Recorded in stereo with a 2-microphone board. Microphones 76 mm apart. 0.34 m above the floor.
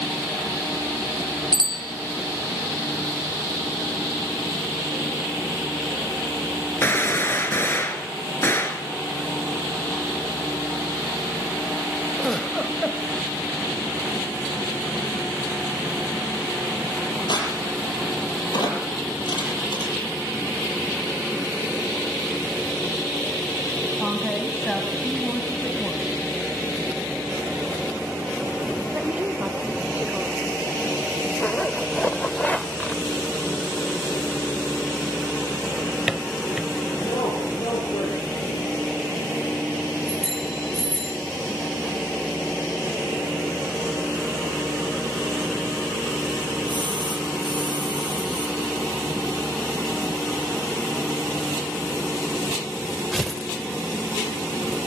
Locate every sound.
1.5 s a bicycle bell: 65° left (ahead or behind), 2.5 m
6.8 s a gunshot: 30° left (ahead or behind), 2 m
12.2 s a giggle: 5° left (ahead or behind), 1.5 m
17.3 s a crack: 70° left (ahead or behind), 8.5 m
24.0 s a woman speaking: 5° left (ahead or behind), 2.0 m
28.9 s a woman speaking: 20° right (ahead or behind), 1.0 m
31.4 s a zipper: 20° left (ahead or behind), 0.6 m
35.6 s a drawer: 10° right (ahead or behind), 0.7 m
37.0 s a man speaking: 65° left (ahead or behind), 8 m
40.1 s a bicycle bell: centre (ahead or behind), 6.5 m
46.7 s a splash: 85° right, 2.5 m
53.1 s tearing paper: 5° left (ahead or behind), 0.7 m